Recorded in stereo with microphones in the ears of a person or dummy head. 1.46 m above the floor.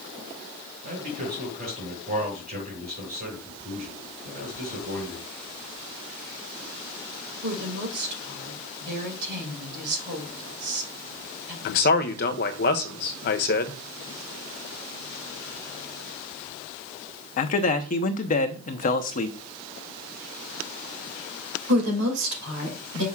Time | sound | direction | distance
0.8 | a man speaking | 45° right (ahead or behind) | 5.5 m
7.4 | a woman speaking | 60° right (ahead or behind) | 2.5 m
11.7 | a man speaking | 50° left (ahead or behind) | 0.5 m
17.4 | a man speaking | 45° left (ahead or behind) | 0.9 m
21.7 | a woman speaking | 80° right | 2.5 m